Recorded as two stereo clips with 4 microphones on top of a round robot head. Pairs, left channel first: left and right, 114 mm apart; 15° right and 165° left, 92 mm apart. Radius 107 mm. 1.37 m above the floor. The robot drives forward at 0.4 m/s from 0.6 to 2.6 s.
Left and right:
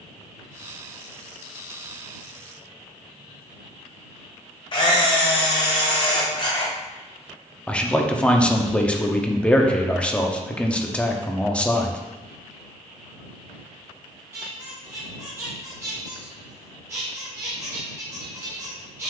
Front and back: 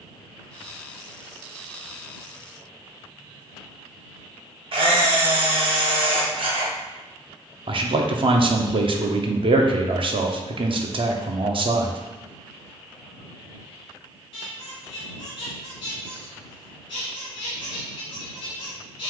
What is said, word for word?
I should like to find some place where we can barricade ourselves against attack from all sides.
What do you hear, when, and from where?
4.7 s a camera shutter: 140° left, 0.9 m
7.7 s a man speaking: 170° left, 0.7 m
14.3 s a squeak: 30° right, 0.8 m